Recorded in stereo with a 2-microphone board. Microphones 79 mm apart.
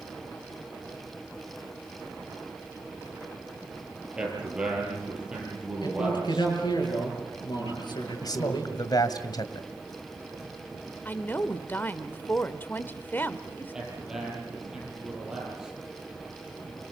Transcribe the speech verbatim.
After that, if it's been a little while. Get up here, though. Moments or the smoke of the vast contentment. I know we dine with four and twenty families. After that, if it's been a little while.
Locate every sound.
4.2 s a man speaking: 10° right (ahead or behind), 9 m
5.8 s a man speaking: 75° left (ahead or behind), 9 m
8.2 s a man speaking: 60° left (ahead or behind), 1.9 m
11.1 s a woman speaking: 25° left (ahead or behind), 1.0 m
13.7 s a man speaking: 10° right (ahead or behind), 10 m